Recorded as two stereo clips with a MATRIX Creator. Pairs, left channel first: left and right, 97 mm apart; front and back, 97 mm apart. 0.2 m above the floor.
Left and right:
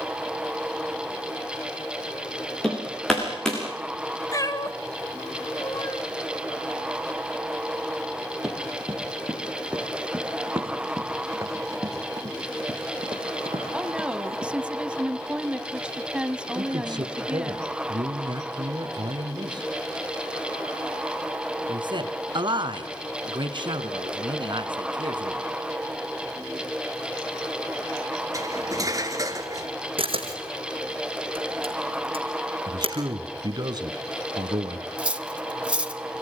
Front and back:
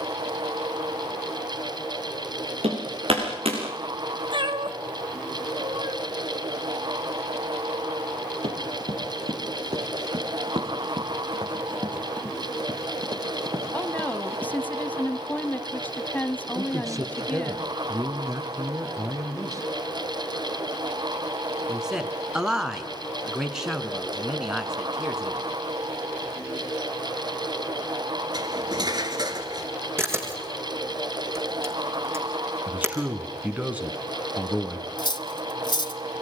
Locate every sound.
2.6 s hammering: 175° left, 8.5 m
4.3 s a cat meowing: 145° left, 1.7 m
8.4 s running footsteps: straight behind, 5 m; by 14.5 s 110° right, 4 m
13.7 s a woman speaking: 30° right, 1.1 m
16.6 s a man speaking: 125° right, 3.5 m
21.7 s a man speaking: 100° right, 2.0 m
28.3 s cutlery clinking: 140° right, 2 m
30.0 s a camera shutter: 115° right, 4.5 m
32.7 s a man speaking: 110° right, 1.8 m
35.0 s cutlery clinking: 15° right, 1.0 m